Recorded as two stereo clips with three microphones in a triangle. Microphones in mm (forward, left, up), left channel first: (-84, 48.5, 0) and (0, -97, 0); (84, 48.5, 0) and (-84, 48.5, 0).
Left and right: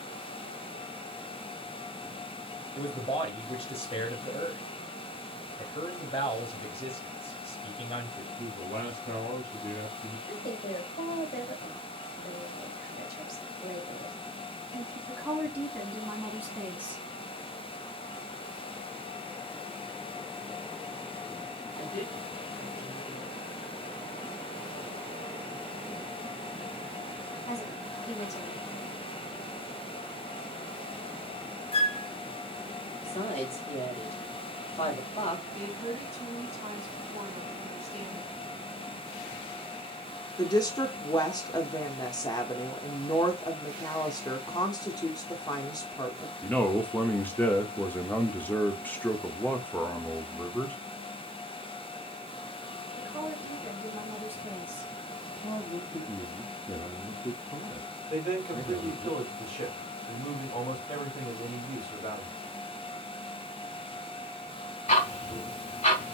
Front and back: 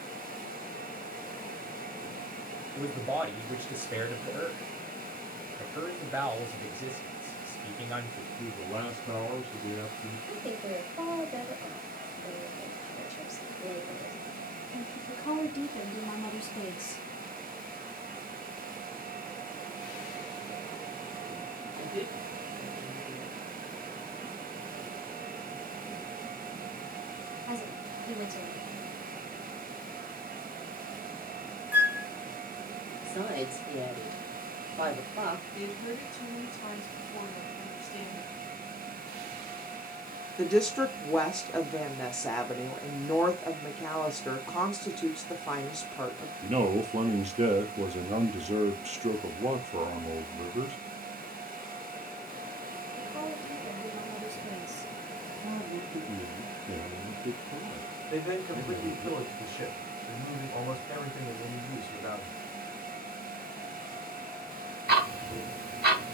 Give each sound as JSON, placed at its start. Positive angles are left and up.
{"t": 2.8, "sound": "a man speaking", "azimuth_deg": 110, "distance_m": 1.5}
{"t": 8.4, "sound": "a man speaking", "azimuth_deg": 125, "distance_m": 2.5}
{"t": 10.3, "sound": "a woman speaking", "azimuth_deg": 135, "distance_m": 2.5}
{"t": 15.1, "sound": "a woman speaking", "azimuth_deg": 10, "distance_m": 1.3}
{"t": 21.8, "sound": "a woman speaking", "azimuth_deg": 145, "distance_m": 2.5}
{"t": 27.5, "sound": "a woman speaking", "azimuth_deg": 165, "distance_m": 3.0}
{"t": 31.7, "sound": "a flute", "azimuth_deg": 105, "distance_m": 1.1}
{"t": 33.0, "sound": "a woman speaking", "azimuth_deg": 165, "distance_m": 2.5}
{"t": 35.5, "sound": "a woman speaking", "azimuth_deg": -30, "distance_m": 1.8}
{"t": 40.4, "sound": "a woman speaking", "azimuth_deg": 85, "distance_m": 0.7}
{"t": 46.4, "sound": "a man speaking", "azimuth_deg": -165, "distance_m": 0.9}
{"t": 53.0, "sound": "a woman speaking", "azimuth_deg": -140, "distance_m": 2.0}
{"t": 55.4, "sound": "a man speaking", "azimuth_deg": 175, "distance_m": 0.9}
{"t": 58.1, "sound": "a man speaking", "azimuth_deg": 170, "distance_m": 3.0}
{"t": 64.9, "sound": "ticking", "azimuth_deg": 165, "distance_m": 3.0}